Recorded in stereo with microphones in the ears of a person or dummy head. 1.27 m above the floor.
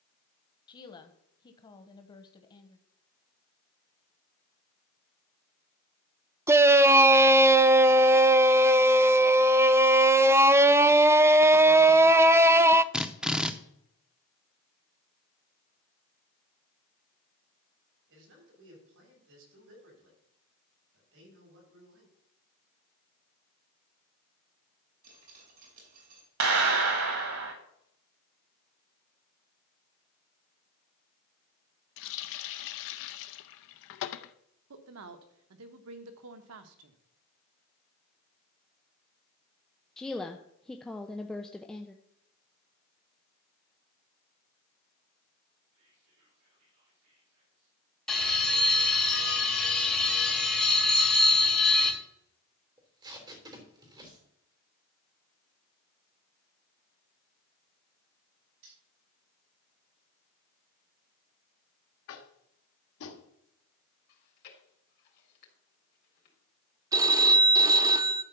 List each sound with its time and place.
0.7 s a woman speaking: 25° left (ahead or behind), 1.1 m
6.5 s a shout: 15° right (ahead or behind), 0.6 m
12.9 s a drill: centre (ahead or behind), 0.6 m
18.1 s a man speaking: 70° right (ahead or behind), 6.5 m
25.0 s dripping: 50° right (ahead or behind), 5 m
26.4 s a clap: 65° right (ahead or behind), 1.7 m
32.0 s a running tap: 65° left (ahead or behind), 0.7 m
34.7 s a woman speaking: 70° right (ahead or behind), 1.2 m
40.0 s a woman speaking: 5° left (ahead or behind), 0.7 m
45.7 s whispering: 70° right (ahead or behind), 5.5 m
48.1 s a bell: centre (ahead or behind), 3 m
52.8 s tape being pulled: 25° right (ahead or behind), 3.5 m
58.6 s keys jangling: 80° right, 6 m
62.1 s tapping: 70° left (ahead or behind), 1.7 m
64.1 s chewing: 55° left (ahead or behind), 4 m
66.9 s a phone ringing: 20° right (ahead or behind), 0.8 m